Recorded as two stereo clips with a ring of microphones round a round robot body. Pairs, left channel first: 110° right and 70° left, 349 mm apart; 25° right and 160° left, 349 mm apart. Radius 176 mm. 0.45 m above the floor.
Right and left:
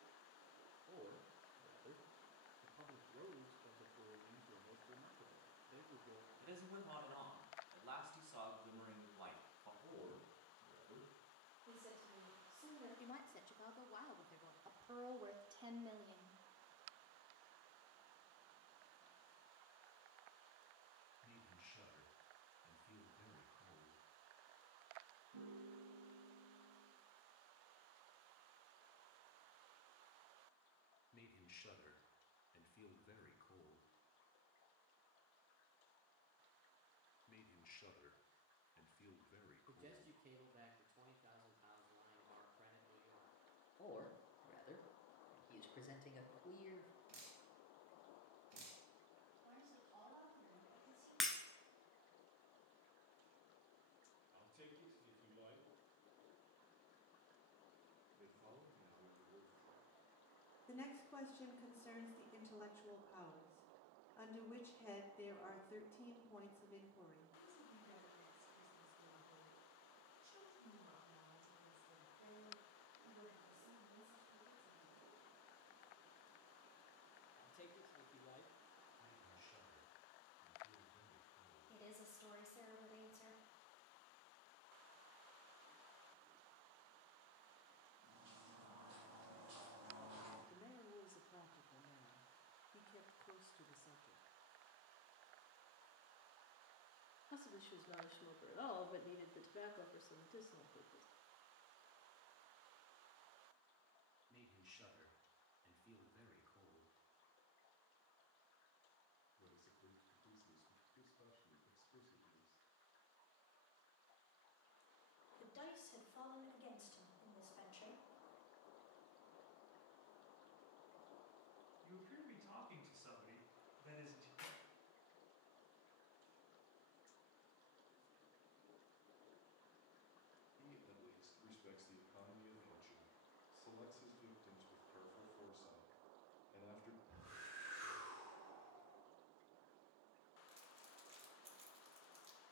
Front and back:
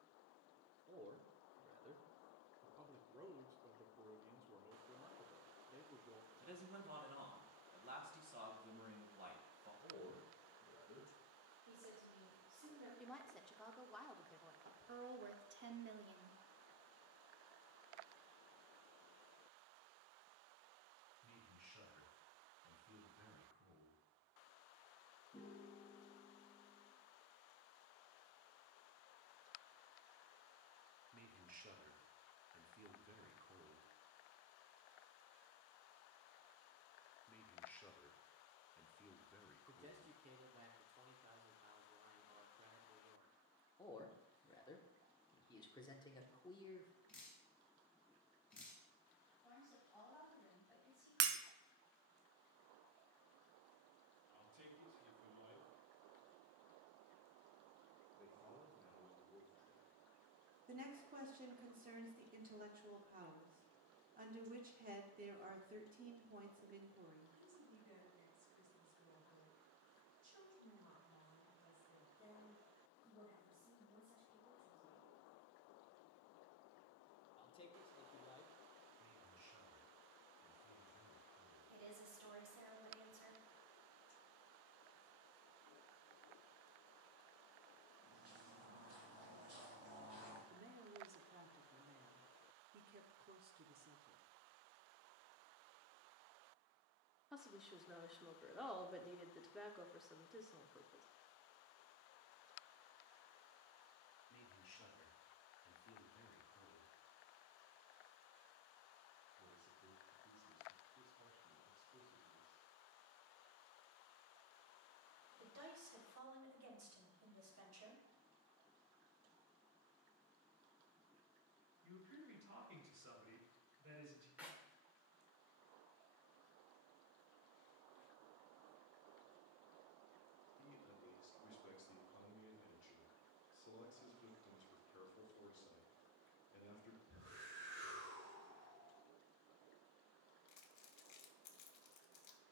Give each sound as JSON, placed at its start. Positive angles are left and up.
{"t": 0.9, "sound": "a man speaking", "azimuth_deg": 105, "distance_m": 0.9}
{"t": 2.6, "sound": "a man speaking", "azimuth_deg": 85, "distance_m": 0.8}
{"t": 6.4, "sound": "a man speaking", "azimuth_deg": 95, "distance_m": 2.0}
{"t": 9.8, "sound": "a man speaking", "azimuth_deg": 100, "distance_m": 3.0}
{"t": 11.7, "sound": "a woman speaking", "azimuth_deg": 130, "distance_m": 2.0}
{"t": 13.0, "sound": "a woman speaking", "azimuth_deg": -110, "distance_m": 0.7}
{"t": 14.7, "sound": "a woman speaking", "azimuth_deg": 135, "distance_m": 0.8}
{"t": 21.2, "sound": "a man speaking", "azimuth_deg": -145, "distance_m": 3.5}
{"t": 25.3, "sound": "a piano", "azimuth_deg": 60, "distance_m": 2.5}
{"t": 31.1, "sound": "a man speaking", "azimuth_deg": -155, "distance_m": 0.9}
{"t": 37.3, "sound": "a man speaking", "azimuth_deg": -100, "distance_m": 0.7}
{"t": 39.7, "sound": "a man speaking", "azimuth_deg": 110, "distance_m": 0.9}
{"t": 43.8, "sound": "a man speaking", "azimuth_deg": -85, "distance_m": 1.0}
{"t": 47.1, "sound": "dripping", "azimuth_deg": 65, "distance_m": 2.5}
{"t": 49.4, "sound": "a woman speaking", "azimuth_deg": 70, "distance_m": 3.5}
{"t": 51.2, "sound": "breaking glass", "azimuth_deg": 160, "distance_m": 0.8}
{"t": 54.3, "sound": "a man speaking", "azimuth_deg": 130, "distance_m": 3.0}
{"t": 58.1, "sound": "a man speaking", "azimuth_deg": 60, "distance_m": 1.2}
{"t": 60.7, "sound": "a woman speaking", "azimuth_deg": 175, "distance_m": 1.2}
{"t": 67.3, "sound": "a woman speaking", "azimuth_deg": 125, "distance_m": 4.0}
{"t": 72.2, "sound": "a woman speaking", "azimuth_deg": 85, "distance_m": 2.5}
{"t": 77.3, "sound": "a man speaking", "azimuth_deg": -80, "distance_m": 1.0}
{"t": 79.0, "sound": "a man speaking", "azimuth_deg": 170, "distance_m": 3.5}
{"t": 81.7, "sound": "a woman speaking", "azimuth_deg": 165, "distance_m": 2.5}
{"t": 88.0, "sound": "footsteps", "azimuth_deg": 105, "distance_m": 4.0}
{"t": 90.5, "sound": "a woman speaking", "azimuth_deg": -175, "distance_m": 0.9}
{"t": 97.3, "sound": "a woman speaking", "azimuth_deg": -115, "distance_m": 0.8}
{"t": 104.3, "sound": "a man speaking", "azimuth_deg": -20, "distance_m": 1.5}
{"t": 109.4, "sound": "a man speaking", "azimuth_deg": -150, "distance_m": 3.0}
{"t": 115.4, "sound": "a woman speaking", "azimuth_deg": -160, "distance_m": 3.0}
{"t": 121.8, "sound": "a man speaking", "azimuth_deg": 105, "distance_m": 3.0}
{"t": 124.4, "sound": "a clap", "azimuth_deg": -120, "distance_m": 1.4}
{"t": 130.6, "sound": "a man speaking", "azimuth_deg": -65, "distance_m": 1.8}
{"t": 137.1, "sound": "a whoosh", "azimuth_deg": 105, "distance_m": 2.0}
{"t": 140.5, "sound": "crumpling", "azimuth_deg": -5, "distance_m": 1.0}